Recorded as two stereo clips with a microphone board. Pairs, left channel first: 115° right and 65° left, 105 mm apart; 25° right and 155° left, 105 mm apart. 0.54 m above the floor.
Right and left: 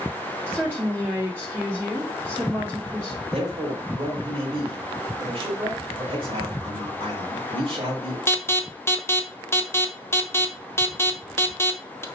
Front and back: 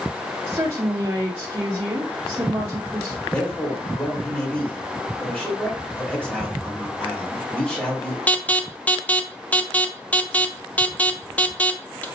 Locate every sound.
0.5 s a woman speaking: 120° left, 1.2 m
3.2 s a man speaking: 55° left, 2 m
8.3 s an alarm: 80° right, 0.6 m